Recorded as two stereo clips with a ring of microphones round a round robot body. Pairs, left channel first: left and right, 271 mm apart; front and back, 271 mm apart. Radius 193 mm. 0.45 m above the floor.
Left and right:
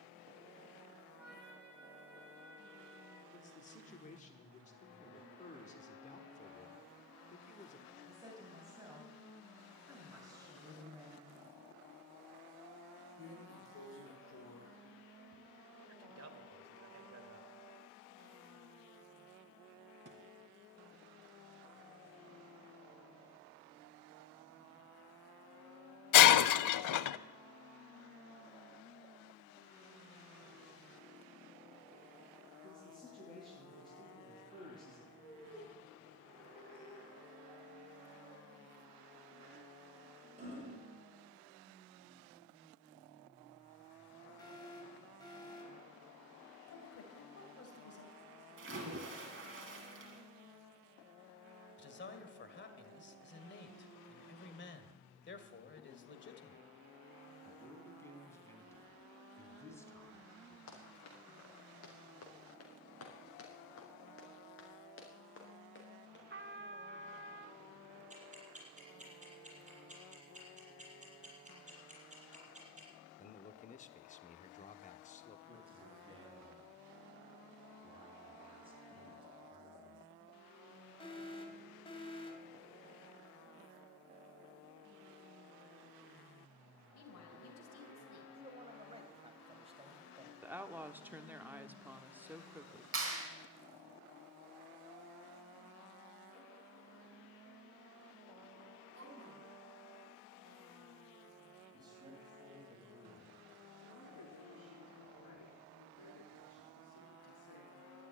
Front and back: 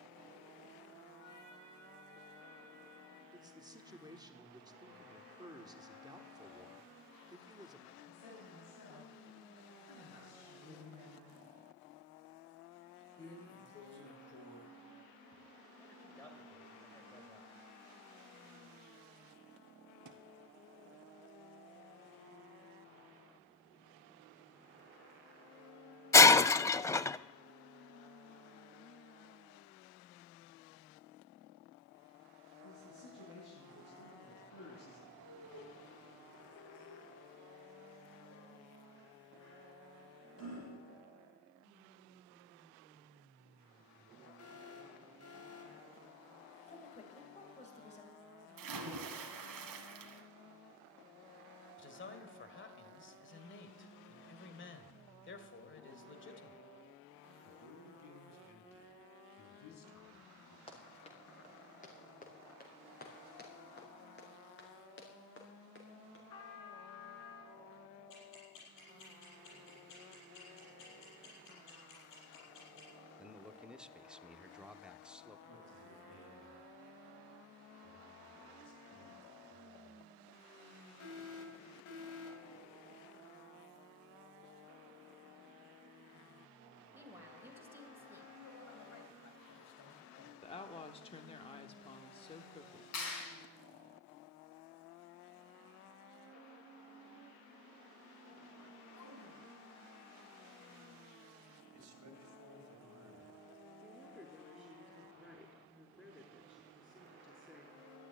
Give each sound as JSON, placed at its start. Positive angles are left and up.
{"t": 1.2, "sound": "a trumpet", "azimuth_deg": -5, "distance_m": 5.0}
{"t": 3.3, "sound": "a man speaking", "azimuth_deg": 120, "distance_m": 1.4}
{"t": 8.1, "sound": "a woman speaking", "azimuth_deg": -15, "distance_m": 4.0}
{"t": 13.2, "sound": "a drawer", "azimuth_deg": 45, "distance_m": 4.0}
{"t": 15.8, "sound": "a man speaking", "azimuth_deg": -85, "distance_m": 1.6}
{"t": 20.1, "sound": "a thud", "azimuth_deg": -150, "distance_m": 1.1}
{"t": 26.1, "sound": "breaking glass", "azimuth_deg": 80, "distance_m": 0.6}
{"t": 32.6, "sound": "a man speaking", "azimuth_deg": 15, "distance_m": 8.5}
{"t": 35.2, "sound": "laughter", "azimuth_deg": 15, "distance_m": 6.0}
{"t": 40.4, "sound": "hammering", "azimuth_deg": -25, "distance_m": 7.5}
{"t": 44.4, "sound": "an alarm", "azimuth_deg": 15, "distance_m": 4.0}
{"t": 46.7, "sound": "a woman speaking", "azimuth_deg": 65, "distance_m": 2.5}
{"t": 48.6, "sound": "a splash", "azimuth_deg": -150, "distance_m": 1.2}
{"t": 51.8, "sound": "a man speaking", "azimuth_deg": 45, "distance_m": 1.9}
{"t": 57.5, "sound": "a man speaking", "azimuth_deg": 10, "distance_m": 3.5}
{"t": 60.7, "sound": "running footsteps", "azimuth_deg": 70, "distance_m": 4.5}
{"t": 66.3, "sound": "a trumpet", "azimuth_deg": -40, "distance_m": 1.0}
{"t": 68.1, "sound": "ticking", "azimuth_deg": -25, "distance_m": 6.0}
{"t": 73.2, "sound": "a man speaking", "azimuth_deg": 95, "distance_m": 0.7}
{"t": 75.5, "sound": "a man speaking", "azimuth_deg": -20, "distance_m": 6.0}
{"t": 81.0, "sound": "an alarm", "azimuth_deg": 20, "distance_m": 3.0}
{"t": 86.9, "sound": "a woman speaking", "azimuth_deg": 100, "distance_m": 3.0}
{"t": 88.3, "sound": "a man speaking", "azimuth_deg": -25, "distance_m": 3.0}
{"t": 90.4, "sound": "a woman speaking", "azimuth_deg": -20, "distance_m": 0.9}
{"t": 92.9, "sound": "a clap", "azimuth_deg": -50, "distance_m": 3.5}
{"t": 98.9, "sound": "a woman speaking", "azimuth_deg": -45, "distance_m": 3.5}
{"t": 101.7, "sound": "a man speaking", "azimuth_deg": -165, "distance_m": 2.0}
{"t": 103.8, "sound": "a woman speaking", "azimuth_deg": 90, "distance_m": 6.0}